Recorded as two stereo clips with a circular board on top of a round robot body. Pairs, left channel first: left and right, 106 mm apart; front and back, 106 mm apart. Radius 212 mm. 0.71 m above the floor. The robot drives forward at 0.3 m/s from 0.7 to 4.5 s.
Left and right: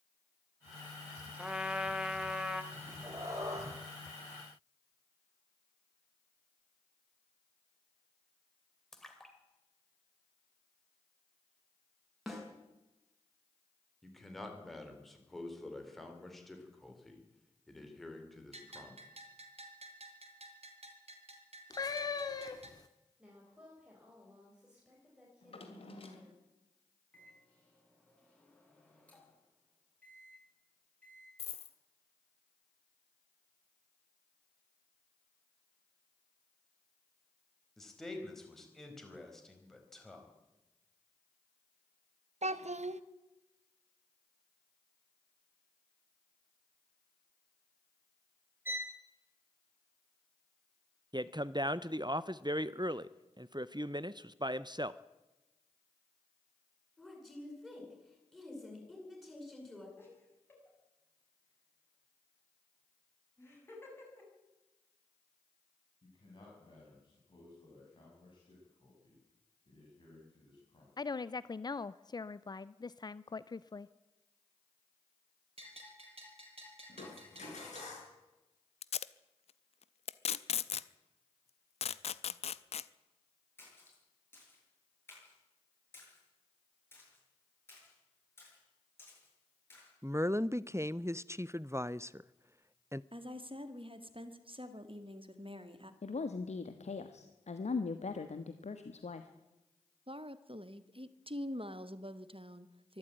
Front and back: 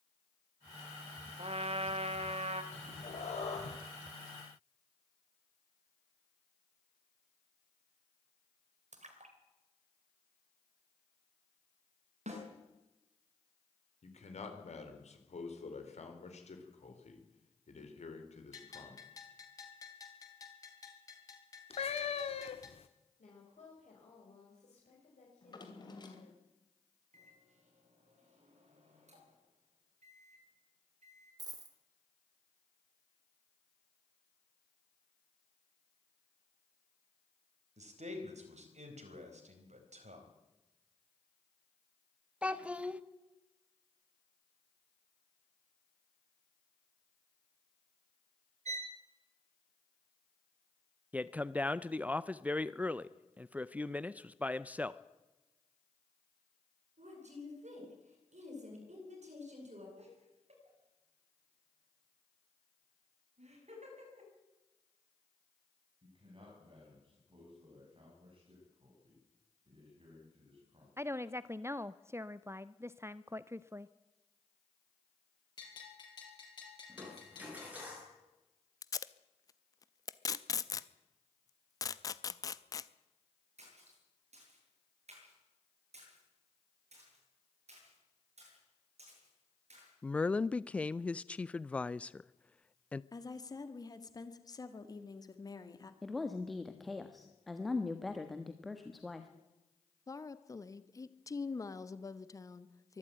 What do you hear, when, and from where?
1.4 s a trumpet: 170° right, 1.6 m; by 2.6 s 175° right, 1.9 m
2.7 s a cat meowing: 20° right, 2.5 m; by 3.8 s 25° right, 2 m
8.9 s a splash: 175° left, 2.5 m
12.3 s a snare drum: straight behind, 6 m
14.0 s a man speaking: straight ahead, 4 m
18.5 s a bell: 60° right, 2 m
21.7 s a cat meowing: 30° left, 0.6 m
23.2 s a woman speaking: 10° right, 5 m
25.4 s a drawer: 50° left, 2.5 m
27.1 s a microwave: 170° left, 8 m
31.4 s a dropped coin: 125° left, 0.8 m
37.8 s a man speaking: 175° left, 4.5 m
42.4 s a child speaking: 100° right, 0.9 m
48.6 s a violin: 160° right, 1.0 m
51.1 s a man speaking: 110° right, 0.8 m
57.0 s a woman speaking: 175° left, 9.5 m
60.0 s laughter: 160° left, 8 m
66.0 s a man speaking: 140° left, 5.5 m
71.0 s a woman speaking: 125° left, 0.7 m
75.6 s a bell: 50° right, 5 m
76.9 s crushing: 105° left, 6.5 m
78.8 s tape being pulled: 60° left, 0.6 m
83.6 s a splash: 160° left, 8.5 m
90.0 s a woman speaking: 65° right, 0.7 m
93.1 s a woman speaking: 55° right, 2 m
96.0 s a woman speaking: 90° left, 1.5 m
100.1 s a woman speaking: 60° right, 1.4 m